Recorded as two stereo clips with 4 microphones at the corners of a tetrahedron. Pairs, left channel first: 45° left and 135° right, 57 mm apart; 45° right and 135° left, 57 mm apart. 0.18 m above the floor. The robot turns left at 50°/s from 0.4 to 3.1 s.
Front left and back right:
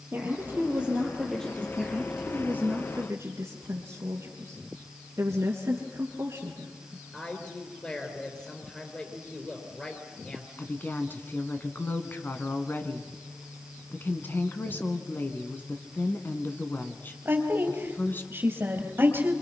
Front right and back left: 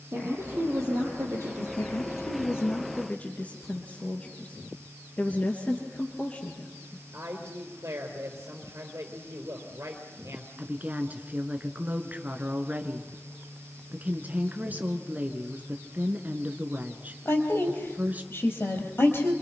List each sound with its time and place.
0.1 s a woman speaking: 175° left, 4.5 m; by 1.7 s 115° left, 4.5 m
1.8 s a woman speaking: 35° right, 2.5 m; by 7.0 s 100° right, 2.5 m
7.1 s a woman speaking: 110° left, 3.5 m
10.6 s a woman speaking: 85° left, 1.8 m
17.2 s a woman speaking: 85° right, 3.5 m